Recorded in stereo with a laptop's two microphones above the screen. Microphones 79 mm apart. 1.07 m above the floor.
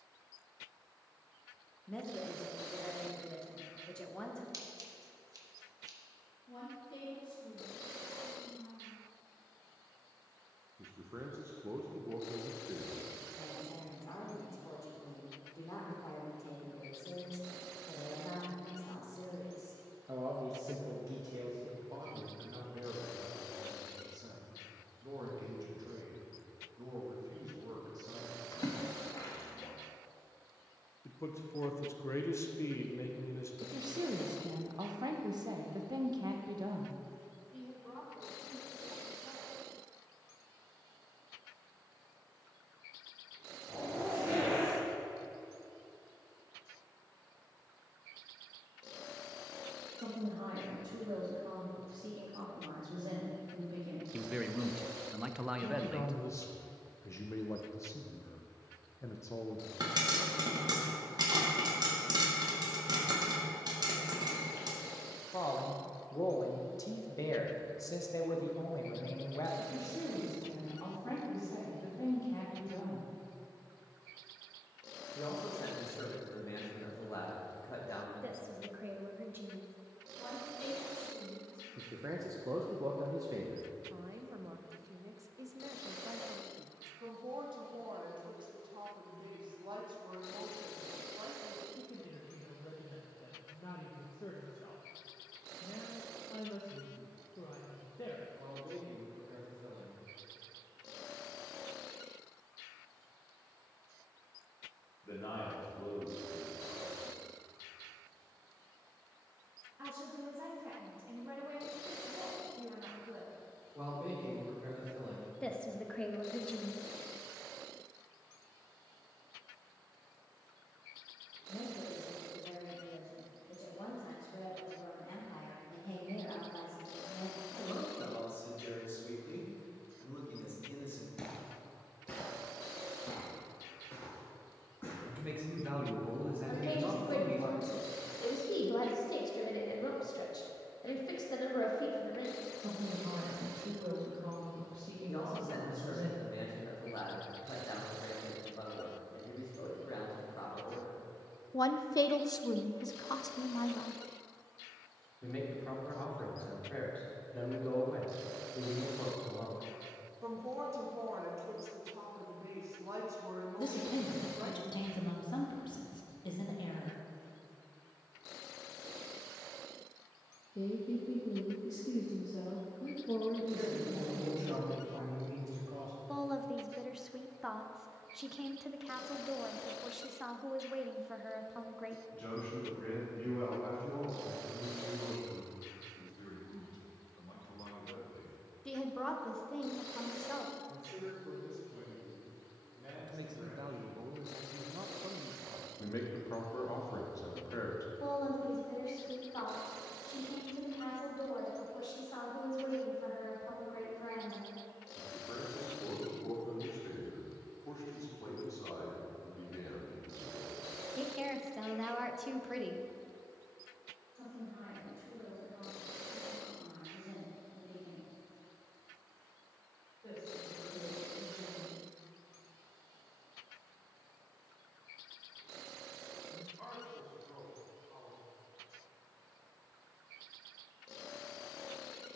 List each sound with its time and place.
1.9 s a woman speaking: 15° left (ahead or behind), 0.9 m
4.5 s scissors: 50° right (ahead or behind), 1.3 m
6.5 s a woman speaking: 80° left, 1.8 m
10.8 s a man speaking: 30° right (ahead or behind), 0.6 m
13.4 s a woman speaking: 45° left (ahead or behind), 2.5 m
20.1 s a man speaking: 40° right (ahead or behind), 0.8 m
21.8 s a man speaking: 55° right (ahead or behind), 1.5 m
28.5 s a splash: 45° left (ahead or behind), 1.3 m
31.1 s a man speaking: 40° left (ahead or behind), 0.8 m
33.6 s a woman speaking: 60° right (ahead or behind), 0.8 m
37.5 s a woman speaking: centre (ahead or behind), 3 m
43.7 s a zipper: 30° right (ahead or behind), 2.5 m
50.0 s a woman speaking: 70° right (ahead or behind), 1.5 m
54.1 s a man speaking: 10° right (ahead or behind), 0.5 m
55.6 s a man speaking: 40° left (ahead or behind), 0.6 m
59.8 s a pop: 60° right (ahead or behind), 1.3 m
65.3 s a man speaking: 45° left (ahead or behind), 1.0 m
69.6 s a woman speaking: 45° left (ahead or behind), 1.7 m
75.2 s a man speaking: 40° left (ahead or behind), 1.1 m
78.2 s a woman speaking: 30° right (ahead or behind), 0.9 m
80.2 s a woman speaking: 15° left (ahead or behind), 3 m
81.8 s a man speaking: 45° right (ahead or behind), 0.6 m
83.9 s a woman speaking: 45° right (ahead or behind), 0.6 m
87.0 s a woman speaking: 80° right, 1.3 m
91.8 s a woman speaking: 50° left (ahead or behind), 1.0 m
98.4 s a man speaking: 70° right (ahead or behind), 1.7 m
105.0 s a man speaking: 45° left (ahead or behind), 2.0 m
109.8 s a woman speaking: 30° right (ahead or behind), 1.5 m
113.7 s a man speaking: 20° right (ahead or behind), 3 m
115.4 s a woman speaking: 10° left (ahead or behind), 1.1 m
121.5 s a woman speaking: 55° left (ahead or behind), 1.5 m
127.5 s a man speaking: 30° left (ahead or behind), 1.7 m
131.2 s footsteps: 10° left (ahead or behind), 1.1 m; by 134.9 s 25° left (ahead or behind), 3 m
135.0 s a man speaking: 20° right (ahead or behind), 1.2 m
136.5 s a woman speaking: 60° left (ahead or behind), 1.1 m
142.6 s a woman speaking: 60° right (ahead or behind), 1.4 m
145.1 s a man speaking: 55° left (ahead or behind), 1.6 m
151.5 s a woman speaking: 50° left (ahead or behind), 0.5 m
155.2 s a man speaking: 20° left (ahead or behind), 2.5 m
160.2 s a woman speaking: 40° right (ahead or behind), 1.7 m
163.6 s a woman speaking: 75° left (ahead or behind), 1.3 m
170.6 s a woman speaking: 45° left (ahead or behind), 1.3 m
173.5 s a man speaking: 50° right (ahead or behind), 2 m
176.1 s a woman speaking: 5° right (ahead or behind), 0.7 m
182.1 s a man speaking: 20° left (ahead or behind), 3 m
186.0 s a man speaking: 75° left (ahead or behind), 1.8 m
188.7 s a woman speaking: 10° left (ahead or behind), 0.7 m
190.7 s a man speaking: 15° right (ahead or behind), 2 m
193.0 s a man speaking: 65° right (ahead or behind), 0.8 m
195.8 s a man speaking: 45° left (ahead or behind), 1.5 m
198.0 s a woman speaking: 60° left (ahead or behind), 3 m
204.9 s a man speaking: 45° left (ahead or behind), 2.5 m
211.0 s a woman speaking: centre (ahead or behind), 0.5 m
214.2 s a woman speaking: 30° right (ahead or behind), 3 m
220.0 s a woman speaking: 70° left (ahead or behind), 3 m
226.3 s a man speaking: 5° left (ahead or behind), 1.9 m